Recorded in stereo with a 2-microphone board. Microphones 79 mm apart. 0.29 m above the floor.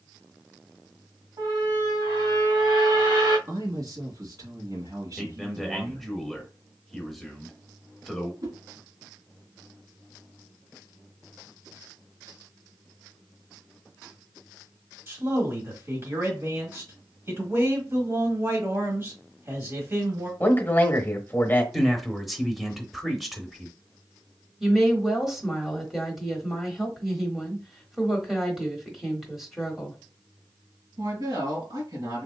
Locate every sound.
1.4 s a squeak: 70° right (ahead or behind), 2.5 m
3.5 s a man speaking: 55° right (ahead or behind), 2.5 m
5.2 s a man speaking: centre (ahead or behind), 0.9 m
8.4 s a whoosh: 60° right (ahead or behind), 1.9 m
15.1 s a man speaking: 35° right (ahead or behind), 1.5 m
20.4 s a man speaking: 25° left (ahead or behind), 0.9 m
21.7 s a man speaking: centre (ahead or behind), 0.9 m
24.6 s a woman speaking: 5° right (ahead or behind), 1.2 m
31.0 s a woman speaking: 55° right (ahead or behind), 2.5 m